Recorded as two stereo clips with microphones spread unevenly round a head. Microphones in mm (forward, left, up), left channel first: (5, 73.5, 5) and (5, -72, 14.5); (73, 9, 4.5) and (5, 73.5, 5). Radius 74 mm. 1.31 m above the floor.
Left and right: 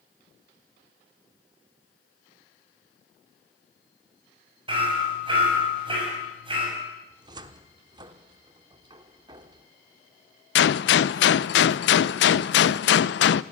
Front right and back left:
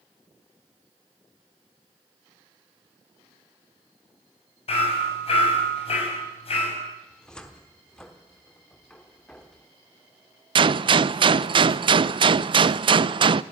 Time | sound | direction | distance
4.7 | hammering | 30° right | 6.5 m
7.1 | a cupboard door | 120° right | 1.0 m
10.6 | a gunshot | 105° left | 0.5 m